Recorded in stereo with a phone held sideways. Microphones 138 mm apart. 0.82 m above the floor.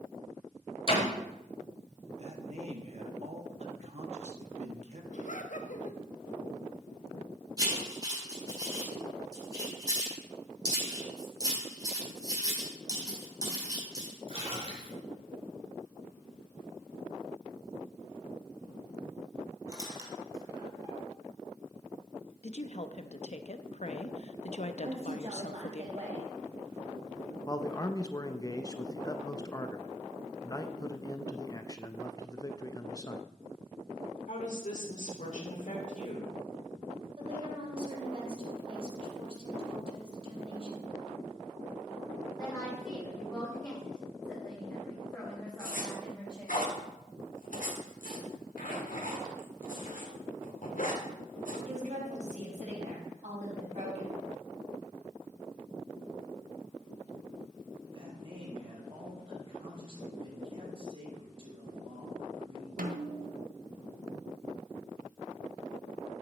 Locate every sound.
0.9 s a door slam: 45° left (ahead or behind), 3 m
2.2 s a man speaking: 55° right (ahead or behind), 1.2 m
5.1 s laughter: 60° left (ahead or behind), 1.1 m
7.6 s writing: 30° right (ahead or behind), 4 m
14.3 s a splash: 45° right (ahead or behind), 5 m
19.7 s a squeak: 20° right (ahead or behind), 2.5 m
22.4 s a woman speaking: 55° left (ahead or behind), 0.6 m
24.8 s a woman speaking: 40° right (ahead or behind), 1.2 m
27.5 s a man speaking: 25° left (ahead or behind), 0.5 m
34.3 s a woman speaking: 65° left (ahead or behind), 2 m
37.2 s a woman speaking: 40° right (ahead or behind), 3 m
42.4 s a woman speaking: 10° left (ahead or behind), 4.5 m
45.6 s a zipper: 70° left (ahead or behind), 2 m
51.7 s a woman speaking: 60° right (ahead or behind), 4.5 m
57.9 s a man speaking: 35° right (ahead or behind), 5 m
62.8 s a snare drum: 75° right (ahead or behind), 1.0 m